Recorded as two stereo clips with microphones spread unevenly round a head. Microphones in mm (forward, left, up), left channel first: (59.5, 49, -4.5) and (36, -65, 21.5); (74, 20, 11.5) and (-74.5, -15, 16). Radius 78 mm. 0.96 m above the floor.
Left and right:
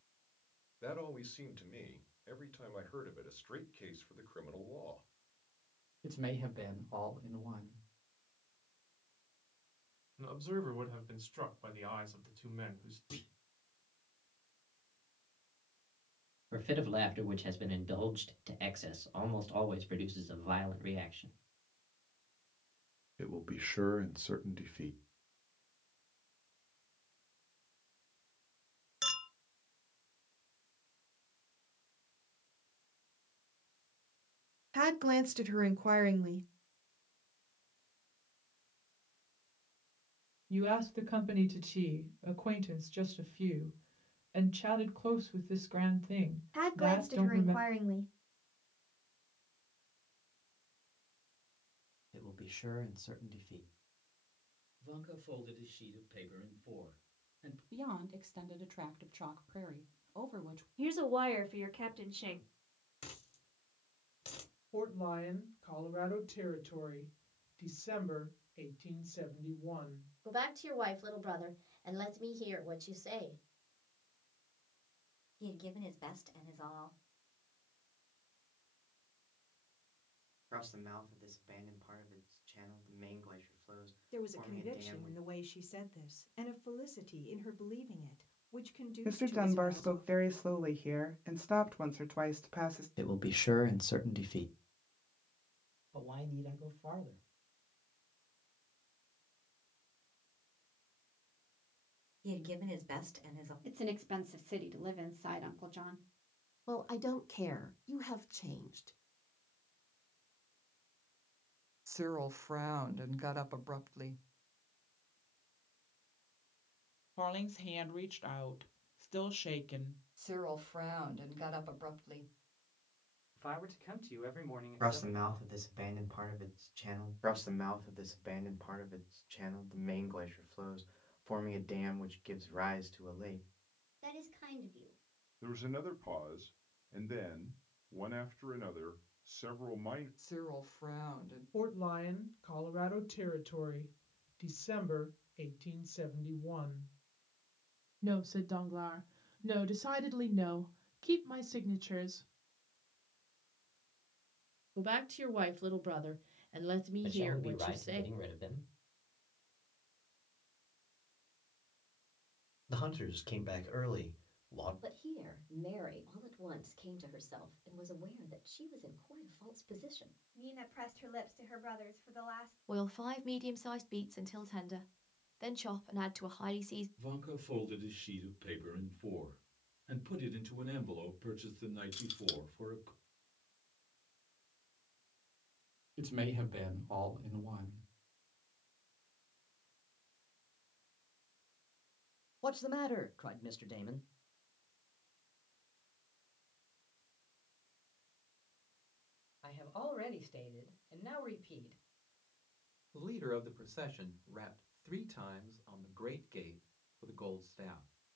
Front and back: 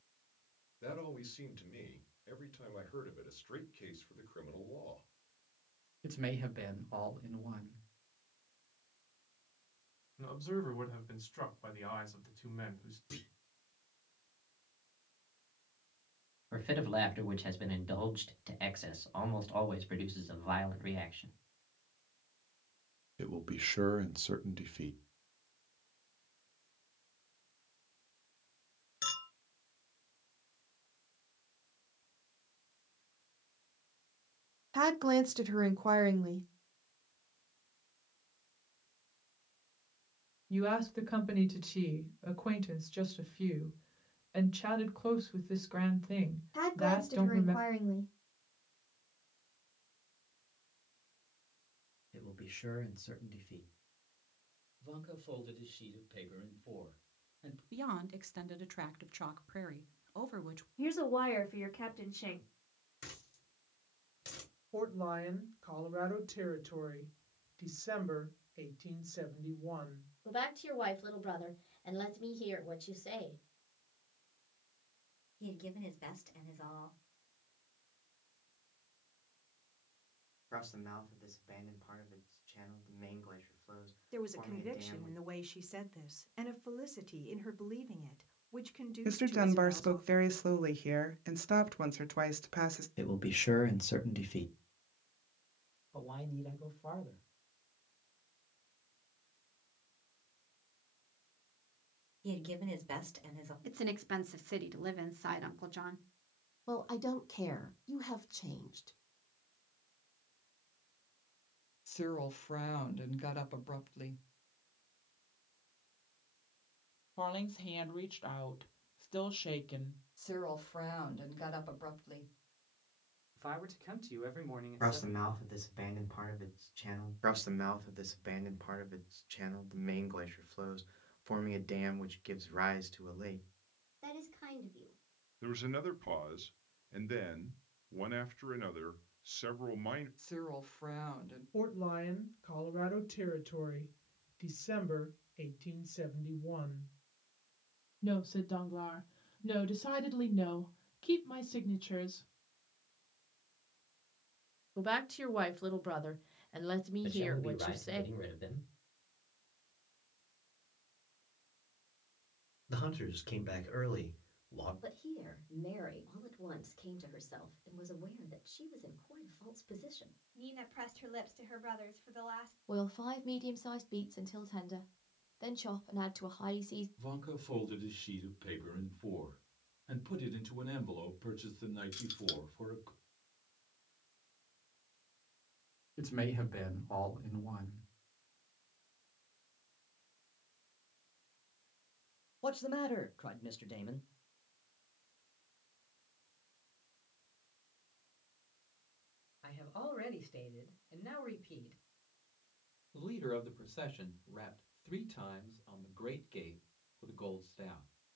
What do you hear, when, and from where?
0.8 s a man speaking: 10° left, 1.2 m
6.0 s a man speaking: 165° right, 0.9 m
10.2 s a man speaking: 55° right, 1.7 m
13.1 s a clunk: 30° left, 1.2 m
16.5 s a man speaking: 85° right, 1.5 m
23.2 s a man speaking: 165° left, 0.5 m
29.0 s a clink: 15° right, 0.8 m
34.7 s a woman speaking: 100° right, 0.5 m
40.5 s a woman speaking: 80° right, 1.4 m
46.5 s a woman speaking: 10° right, 0.7 m
52.1 s a man speaking: 35° left, 1.5 m
54.8 s a man speaking: 110° right, 1.5 m
57.7 s a woman speaking: 165° right, 0.5 m
60.8 s a woman speaking: 60° right, 1.1 m
63.0 s a dropped coin: 40° left, 1.3 m
64.7 s a woman speaking: 125° left, 1.0 m
70.2 s a woman speaking: 40° right, 1.2 m
75.4 s a woman speaking: 40° left, 1.3 m
80.5 s a man speaking: 60° right, 1.3 m
84.1 s a woman speaking: 105° left, 0.7 m
89.0 s a woman speaking: 170° left, 0.5 m
93.0 s a man speaking: 45° left, 0.5 m
95.9 s a man speaking: 75° right, 1.3 m
102.2 s a woman speaking: 115° right, 1.4 m
103.6 s a woman speaking: 160° right, 0.7 m
106.7 s a woman speaking: 60° left, 0.6 m
111.9 s a woman speaking: 30° right, 0.5 m
117.2 s a woman speaking: 70° left, 0.6 m
120.2 s a woman speaking: 50° right, 1.7 m
123.4 s a man speaking: 130° left, 1.0 m
124.8 s a man speaking: 55° right, 1.7 m
127.2 s a man speaking: 170° left, 0.8 m
134.0 s a woman speaking: 95° right, 1.4 m
135.4 s a man speaking: straight behind, 0.5 m
140.2 s a woman speaking: 95° left, 1.0 m
141.5 s a woman speaking: 50° left, 1.0 m
148.0 s a woman speaking: 40° right, 0.5 m
154.8 s a woman speaking: 80° right, 0.7 m
157.0 s a man speaking: 35° left, 1.4 m
162.7 s a man speaking: 30° left, 1.3 m
164.8 s a woman speaking: 50° right, 1.6 m
170.3 s a woman speaking: 140° left, 1.1 m
172.7 s a woman speaking: 20° left, 0.6 m
177.0 s a man speaking: 105° right, 1.5 m
181.9 s keys jangling: 40° left, 0.7 m
186.0 s a man speaking: 60° right, 1.3 m
192.4 s a man speaking: 60° left, 0.5 m
199.4 s a man speaking: 35° left, 1.3 m
202.9 s a man speaking: 35° right, 1.4 m